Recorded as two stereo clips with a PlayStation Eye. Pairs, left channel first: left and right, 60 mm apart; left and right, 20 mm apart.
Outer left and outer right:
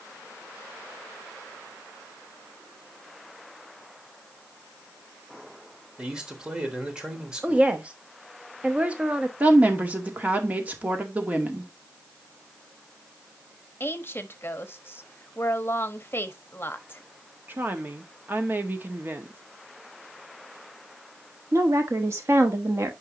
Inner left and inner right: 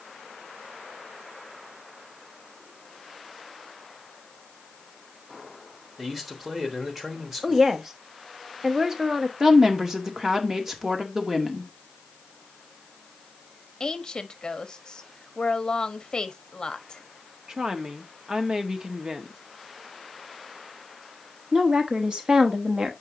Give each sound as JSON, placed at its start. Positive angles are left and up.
{"t": 6.0, "sound": "a man speaking", "side_deg": -15, "distance_m": 2.5}
{"t": 7.4, "sound": "a woman speaking", "side_deg": -20, "distance_m": 1.1}
{"t": 9.4, "sound": "a woman speaking", "side_deg": -25, "distance_m": 2.0}
{"t": 13.8, "sound": "a woman speaking", "side_deg": 40, "distance_m": 1.1}
{"t": 17.5, "sound": "a woman speaking", "side_deg": -35, "distance_m": 1.2}
{"t": 21.5, "sound": "a woman speaking", "side_deg": -50, "distance_m": 1.0}